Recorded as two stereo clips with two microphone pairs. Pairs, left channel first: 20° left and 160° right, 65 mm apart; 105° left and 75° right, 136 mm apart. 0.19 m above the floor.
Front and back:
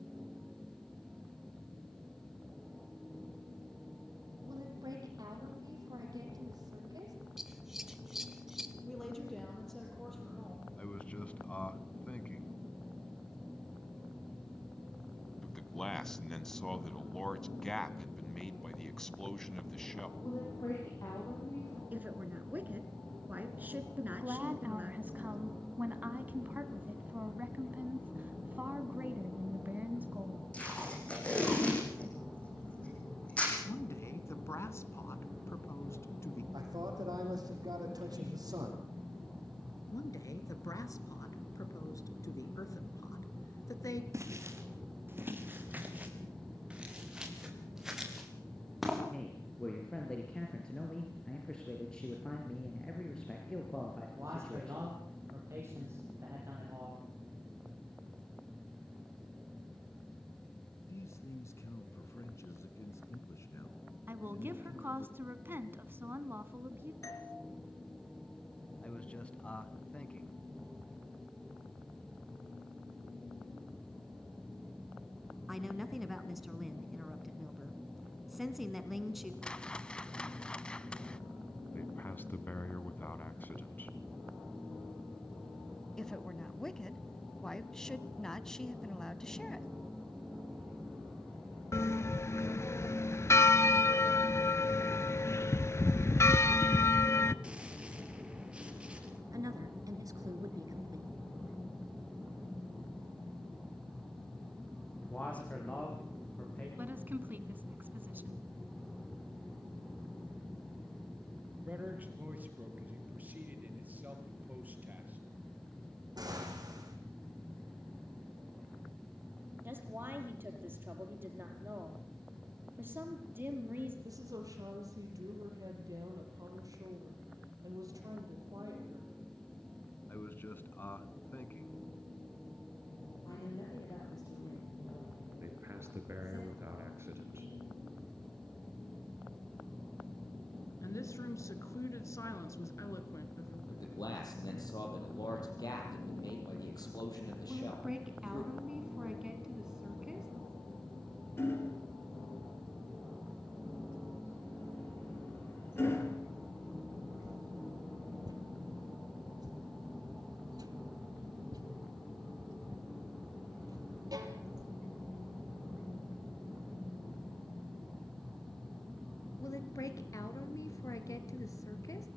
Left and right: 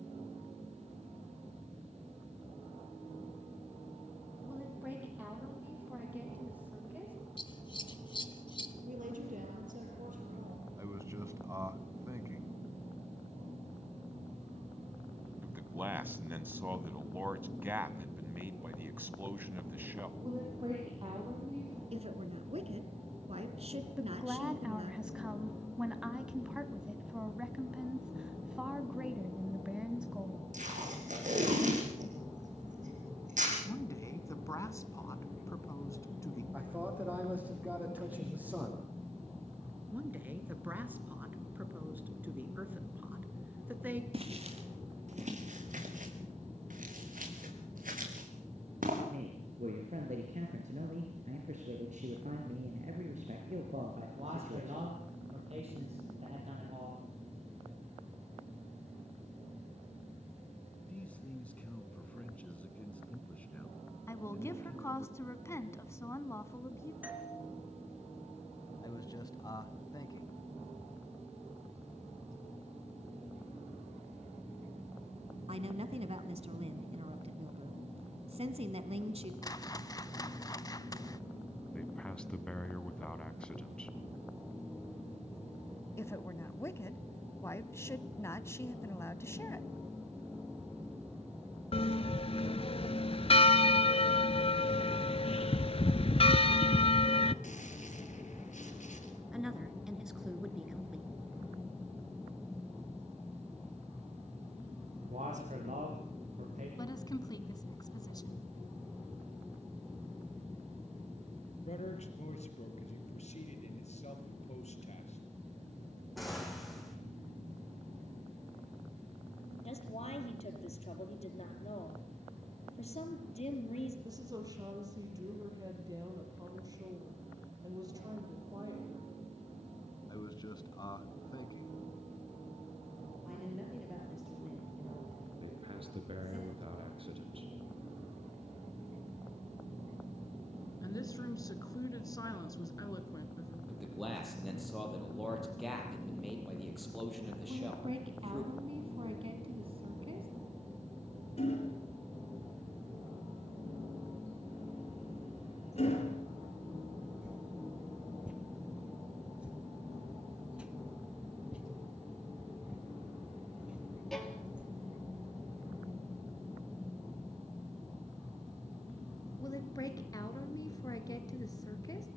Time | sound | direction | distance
4.4 | a woman speaking | 150° right | 8.5 m
7.4 | scissors | 115° left | 1.6 m
8.9 | a woman speaking | 65° right | 4.5 m
10.8 | a man speaking | 30° right | 1.5 m
15.4 | a man speaking | 45° right | 1.1 m
20.2 | a woman speaking | 20° right | 6 m
21.9 | a woman speaking | 105° right | 2.5 m
24.0 | a woman speaking | 145° right | 1.5 m
30.5 | tape being pulled | 50° right | 9 m
33.6 | a woman speaking | 45° left | 2.0 m
36.5 | a man speaking | 155° right | 8 m
39.9 | a woman speaking | straight ahead | 2.5 m
44.1 | footsteps | 120° right | 4.5 m
49.1 | a man speaking | 60° right | 3.5 m
54.1 | a man speaking | 110° right | 7.5 m
60.9 | a man speaking | 25° left | 1.4 m
64.1 | a woman speaking | 165° left | 1.6 m
67.0 | a doorbell | straight ahead | 3.5 m
68.8 | a man speaking | 70° left | 1.1 m
75.5 | a woman speaking | 75° right | 1.7 m
79.4 | a whoosh | 75° left | 0.7 m
81.7 | a man speaking | 25° left | 1.1 m
86.0 | a woman speaking | 80° left | 1.0 m
91.7 | a bell | 60° left | 0.7 m
97.4 | a gunshot | 125° left | 3.5 m
99.3 | a woman speaking | 160° right | 2.5 m
105.0 | a man speaking | 50° right | 10 m
106.8 | a woman speaking | 155° left | 1.9 m
111.7 | a man speaking | 135° left | 4.5 m
116.2 | an explosion | 165° right | 5.5 m
119.7 | a woman speaking | 140° left | 5 m
124.0 | a woman speaking | 135° right | 5.5 m
130.1 | a man speaking | 60° left | 1.6 m
133.2 | a woman speaking | 10° left | 6 m
135.4 | a man speaking | 115° right | 3.5 m
140.8 | a woman speaking | 45° left | 3 m
143.7 | a man speaking | 15° left | 5 m
147.4 | a woman speaking | 85° right | 2 m
151.4 | hammering | 70° left | 3.5 m
157.2 | a whoosh | 155° right | 1.4 m
164.1 | a violin | 165° right | 3.5 m
169.4 | a woman speaking | 45° left | 2.5 m